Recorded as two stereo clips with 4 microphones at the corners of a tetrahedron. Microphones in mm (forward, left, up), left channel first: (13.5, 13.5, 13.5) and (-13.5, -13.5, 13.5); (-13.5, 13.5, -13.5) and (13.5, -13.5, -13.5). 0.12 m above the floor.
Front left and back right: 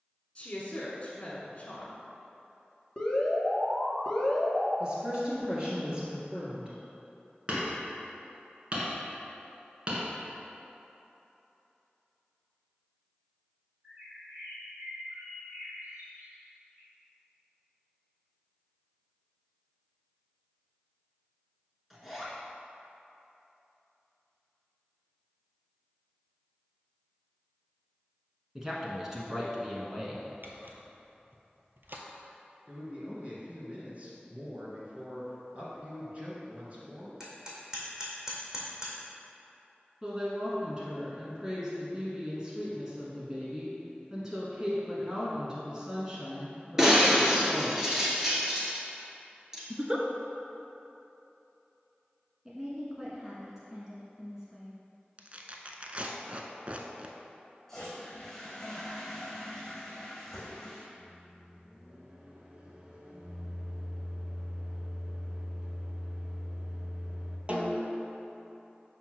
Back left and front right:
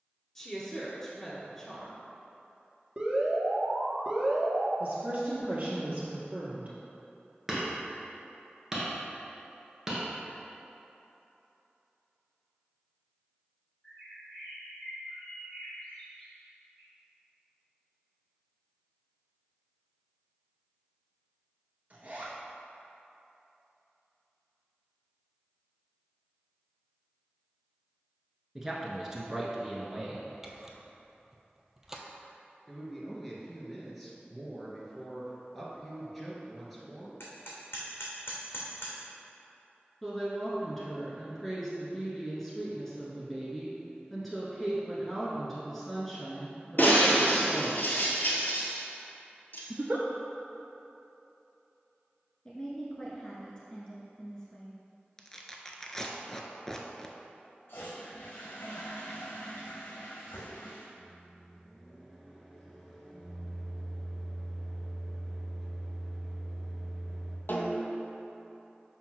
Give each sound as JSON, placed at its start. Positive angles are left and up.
{"t": 0.3, "sound": "a woman speaking", "azimuth_deg": 55, "distance_m": 1.1}
{"t": 3.0, "sound": "an alarm", "azimuth_deg": -15, "distance_m": 1.2}
{"t": 4.8, "sound": "a woman speaking", "azimuth_deg": -75, "distance_m": 1.9}
{"t": 7.5, "sound": "hammering", "azimuth_deg": -110, "distance_m": 1.3}
{"t": 13.8, "sound": "a bird", "azimuth_deg": -165, "distance_m": 1.4}
{"t": 21.9, "sound": "a zipper", "azimuth_deg": -55, "distance_m": 1.3}
{"t": 28.6, "sound": "a man speaking", "azimuth_deg": -90, "distance_m": 1.1}
{"t": 30.4, "sound": "a camera shutter", "azimuth_deg": -120, "distance_m": 0.7}
{"t": 32.7, "sound": "a man speaking", "azimuth_deg": -135, "distance_m": 1.4}
{"t": 37.2, "sound": "hammering", "azimuth_deg": 150, "distance_m": 1.7}
{"t": 40.0, "sound": "a woman speaking", "azimuth_deg": -150, "distance_m": 1.2}
{"t": 46.8, "sound": "breaking glass", "azimuth_deg": 150, "distance_m": 1.2}
{"t": 49.7, "sound": "a giggle", "azimuth_deg": -75, "distance_m": 0.6}
{"t": 52.5, "sound": "a woman speaking", "azimuth_deg": 165, "distance_m": 1.1}
{"t": 55.2, "sound": "tearing paper", "azimuth_deg": -155, "distance_m": 0.5}
{"t": 57.7, "sound": "a toilet flushing", "azimuth_deg": 120, "distance_m": 1.2}
{"t": 61.0, "sound": "a microwave", "azimuth_deg": -135, "distance_m": 0.9}
{"t": 67.5, "sound": "a snare drum", "azimuth_deg": 165, "distance_m": 0.7}